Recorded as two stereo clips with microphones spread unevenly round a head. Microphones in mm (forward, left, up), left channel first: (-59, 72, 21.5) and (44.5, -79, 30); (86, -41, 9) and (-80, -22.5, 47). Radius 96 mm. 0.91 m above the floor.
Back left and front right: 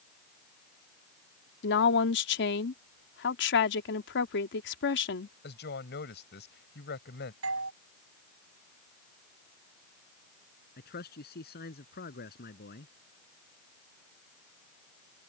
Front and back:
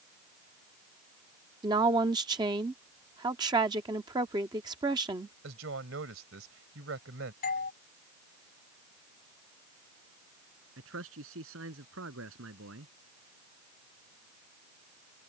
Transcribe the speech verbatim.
No one's chain. How tragic and appropriate the expression. As John noticed this, he recommended. I trust you see signs of progress, my boy.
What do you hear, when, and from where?
1.6 s a woman speaking: 105° left
5.4 s a woman speaking: 160° left
7.4 s a doorbell: 40° right
10.8 s a man speaking: 165° left